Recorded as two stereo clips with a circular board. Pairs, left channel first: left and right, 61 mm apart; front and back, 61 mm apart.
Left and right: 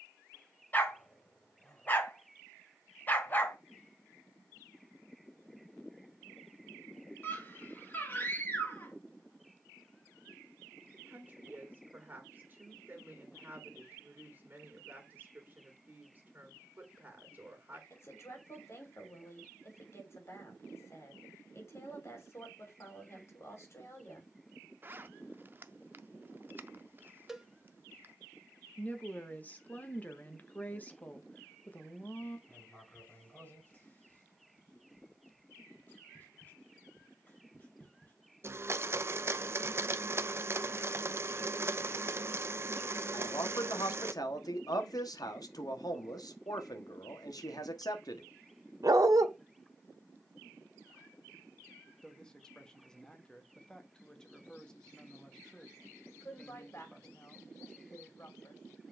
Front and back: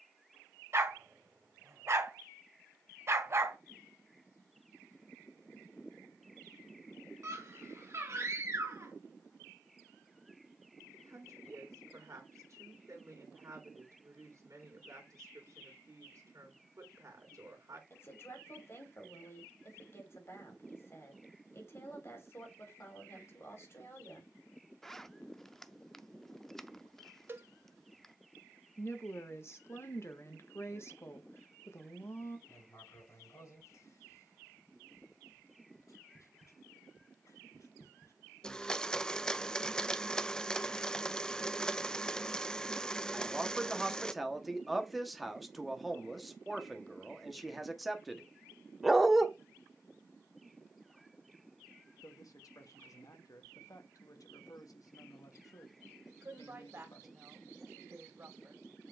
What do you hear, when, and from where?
0.7 s a dog barking: 145° left, 1.3 m
7.2 s a scream: 145° left, 2.5 m
10.9 s a woman speaking: 145° right, 2.5 m
17.9 s a woman speaking: 45° left, 3 m
24.8 s a zipper: 80° right, 0.6 m
27.3 s a cowbell: 170° right, 0.7 m
28.8 s a woman speaking: 30° left, 1.2 m
32.5 s writing: 25° left, 5 m
38.4 s a blender: 70° right, 0.5 m
43.1 s a man speaking: 90° left, 1.4 m
48.8 s a dog barking: 95° right, 1.0 m
52.0 s a man speaking: 10° left, 1.3 m
56.1 s a woman speaking: 135° left, 3 m